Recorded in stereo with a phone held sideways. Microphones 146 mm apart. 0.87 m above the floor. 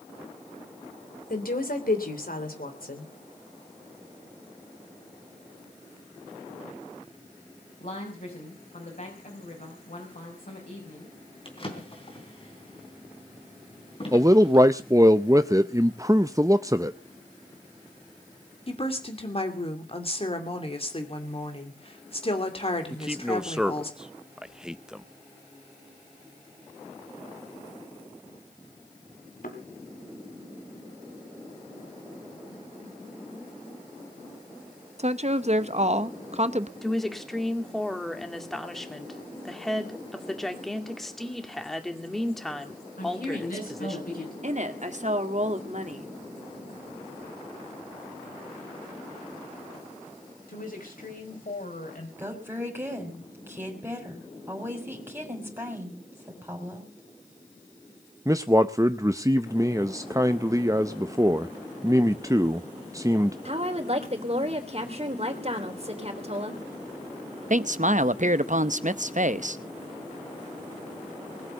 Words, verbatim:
Then do as I bid you, Silas Watson. Lines written on the bank of a river one fine summer evening. A little rice boiled with it improves the looks of it. He burst into my room unceremoniously one morning, still attired in his traveling halls. Keep no servants. I hate them. Sancho observed all, contemplated. To his extreme horror and astonishment, the head of the gigantic steed had, in the meantime, altered its position. In it, I saw a roll of money. To his extreme horror and... Goat very good. Kid better. Always eat kid in Spain, said Pablo. Miss Watford received me as kindly as before. Mimi, too, seemed... How I would like the glory of capturing Black Donald, said Capitola. A faint smile appeared upon Smith's face.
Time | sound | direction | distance
1.3 | a woman speaking | 80° left | 3 m
7.8 | a woman speaking | 65° left (ahead or behind) | 5 m
11.4 | a drawer | 40° left (ahead or behind) | 3.5 m
14.1 | a man speaking | 25° right (ahead or behind) | 0.5 m
18.7 | a woman speaking | 40° left (ahead or behind) | 2.5 m
22.9 | a man speaking | 5° right (ahead or behind) | 0.6 m
29.4 | a thud | 65° left (ahead or behind) | 2.5 m
35.0 | a woman speaking | 50° right (ahead or behind) | 0.7 m
36.8 | a woman speaking | centre (ahead or behind) | 2 m
43.0 | a woman speaking | 80° left | 10 m
44.4 | a woman speaking | 55° right (ahead or behind) | 1.9 m
50.5 | a woman speaking | 75° left (ahead or behind) | 5.5 m
52.2 | a woman speaking | 15° right (ahead or behind) | 3.5 m
58.2 | a man speaking | 25° right (ahead or behind) | 0.6 m
63.5 | a woman speaking | 45° right (ahead or behind) | 3 m
67.5 | a man speaking | 60° right (ahead or behind) | 0.7 m